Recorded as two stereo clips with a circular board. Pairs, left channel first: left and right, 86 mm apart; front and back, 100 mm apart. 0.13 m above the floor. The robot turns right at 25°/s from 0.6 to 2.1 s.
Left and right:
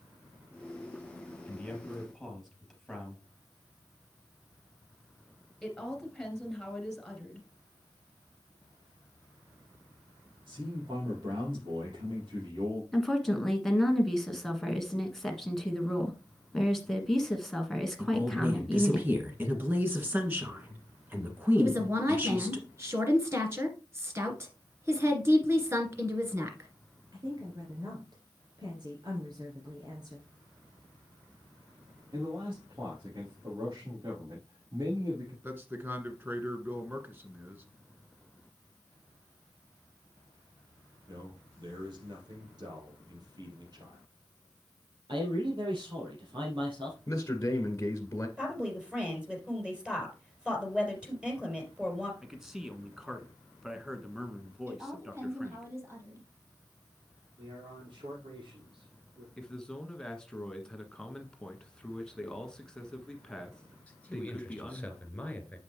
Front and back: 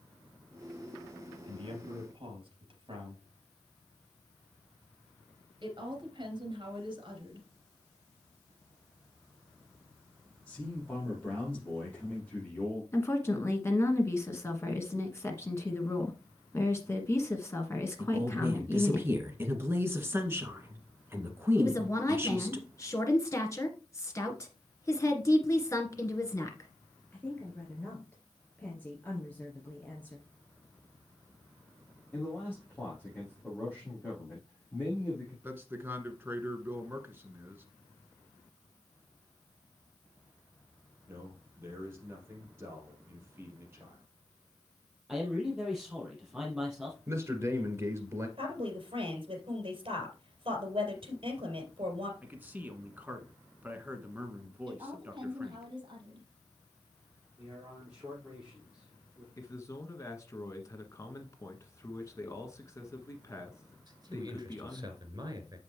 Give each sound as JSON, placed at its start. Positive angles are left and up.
{"t": 1.5, "sound": "a man speaking", "azimuth_deg": 165, "distance_m": 3.0}
{"t": 5.6, "sound": "a woman speaking", "azimuth_deg": 175, "distance_m": 2.5}
{"t": 10.5, "sound": "a man speaking", "azimuth_deg": -75, "distance_m": 5.0}
{"t": 12.9, "sound": "a woman speaking", "azimuth_deg": 5, "distance_m": 1.4}
{"t": 18.0, "sound": "a woman speaking", "azimuth_deg": -135, "distance_m": 1.7}
{"t": 21.6, "sound": "a woman speaking", "azimuth_deg": -45, "distance_m": 1.8}
{"t": 27.1, "sound": "a woman speaking", "azimuth_deg": -70, "distance_m": 2.5}
{"t": 32.1, "sound": "a man speaking", "azimuth_deg": -70, "distance_m": 5.0}
{"t": 35.4, "sound": "a man speaking", "azimuth_deg": -130, "distance_m": 1.2}
{"t": 41.1, "sound": "a man speaking", "azimuth_deg": -115, "distance_m": 3.0}
{"t": 45.1, "sound": "a man speaking", "azimuth_deg": -95, "distance_m": 4.0}
{"t": 47.1, "sound": "a man speaking", "azimuth_deg": 140, "distance_m": 1.5}
{"t": 48.4, "sound": "a woman speaking", "azimuth_deg": -170, "distance_m": 3.5}
{"t": 52.2, "sound": "a man speaking", "azimuth_deg": -165, "distance_m": 1.1}
{"t": 54.7, "sound": "a woman speaking", "azimuth_deg": -145, "distance_m": 3.5}
{"t": 57.4, "sound": "a man speaking", "azimuth_deg": -95, "distance_m": 6.0}
{"t": 59.4, "sound": "a man speaking", "azimuth_deg": 15, "distance_m": 1.2}
{"t": 63.9, "sound": "a man speaking", "azimuth_deg": 160, "distance_m": 1.7}